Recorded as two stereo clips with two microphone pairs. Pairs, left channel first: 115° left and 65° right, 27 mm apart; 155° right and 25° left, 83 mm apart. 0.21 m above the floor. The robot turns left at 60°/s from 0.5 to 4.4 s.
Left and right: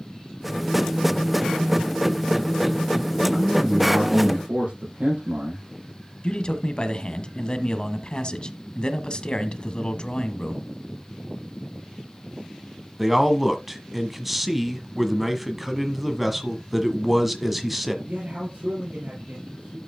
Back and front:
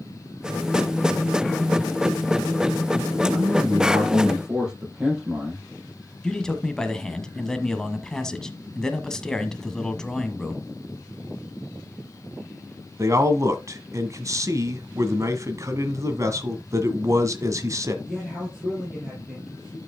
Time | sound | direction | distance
3.3 | a man speaking | 10° left | 6.5 m
6.2 | a man speaking | 125° left | 1.3 m
13.0 | a man speaking | 15° left | 1.4 m
18.1 | a man speaking | 60° right | 5 m